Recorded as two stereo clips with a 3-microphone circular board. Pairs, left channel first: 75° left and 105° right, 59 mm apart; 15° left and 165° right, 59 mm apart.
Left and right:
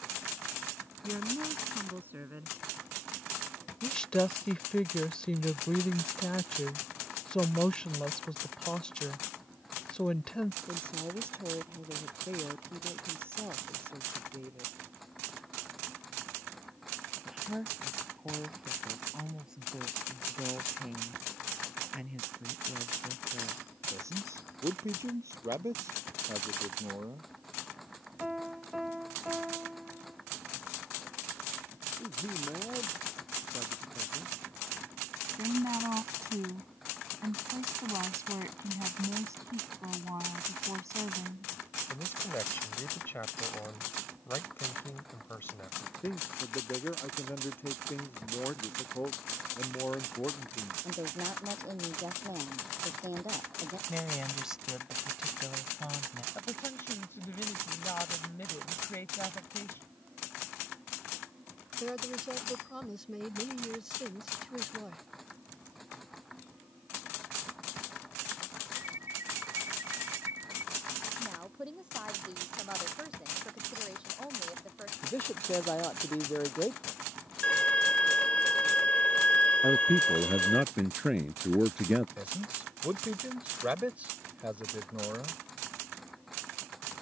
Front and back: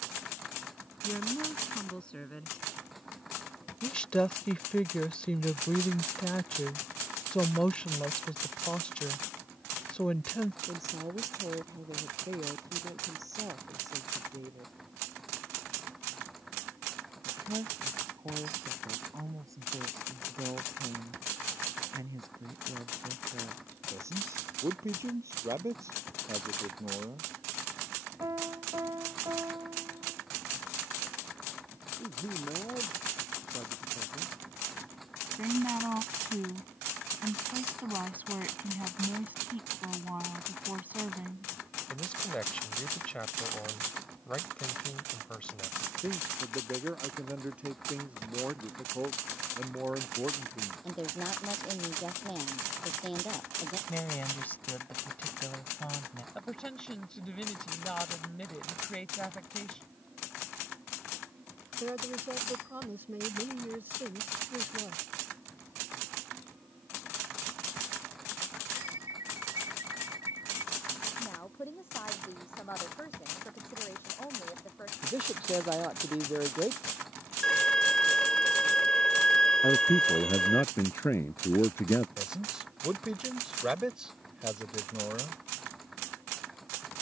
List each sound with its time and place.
1.0 s a woman speaking: 55° right
3.8 s a woman speaking: 40° left
10.7 s a woman speaking: 155° right
17.2 s a woman speaking: 175° left
23.9 s a man speaking: 135° right
28.2 s a piano: 170° left
32.0 s a man speaking: 15° right
35.4 s a woman speaking: 110° right
41.9 s a man speaking: 75° left
45.8 s a man speaking: 125° left
50.8 s a woman speaking: 75° right
53.9 s a woman speaking: 30° right
56.4 s a woman speaking: 90° left
61.8 s a woman speaking: straight behind
68.7 s an alarm: 145° right
71.2 s a woman speaking: 35° right
75.0 s a man speaking: 130° left
77.4 s a violin: 65° left
79.6 s a man speaking: 30° right
82.2 s a man speaking: 105° right